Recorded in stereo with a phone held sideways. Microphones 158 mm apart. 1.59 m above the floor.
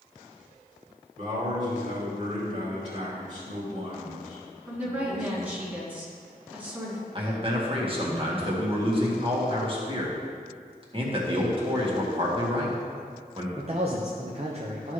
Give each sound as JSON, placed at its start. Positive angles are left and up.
{"t": 1.2, "sound": "a man speaking", "side_deg": -50, "distance_m": 2.5}
{"t": 4.7, "sound": "a woman speaking", "side_deg": -10, "distance_m": 2.5}
{"t": 7.2, "sound": "a man speaking", "side_deg": -35, "distance_m": 1.8}
{"t": 13.6, "sound": "a man speaking", "side_deg": -40, "distance_m": 0.8}